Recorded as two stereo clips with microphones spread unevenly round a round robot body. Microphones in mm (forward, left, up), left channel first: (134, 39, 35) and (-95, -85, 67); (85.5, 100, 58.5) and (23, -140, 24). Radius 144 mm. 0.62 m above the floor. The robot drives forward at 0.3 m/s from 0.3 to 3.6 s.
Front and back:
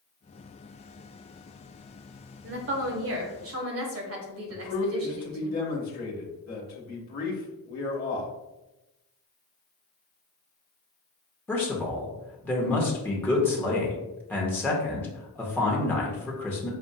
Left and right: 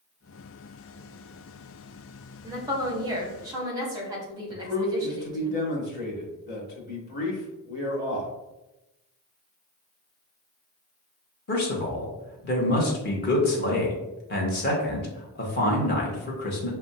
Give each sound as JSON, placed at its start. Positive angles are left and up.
{"t": 2.4, "sound": "a woman speaking", "azimuth_deg": -160, "distance_m": 0.9}
{"t": 4.5, "sound": "a man speaking", "azimuth_deg": 40, "distance_m": 1.1}
{"t": 11.5, "sound": "a man speaking", "azimuth_deg": 95, "distance_m": 1.1}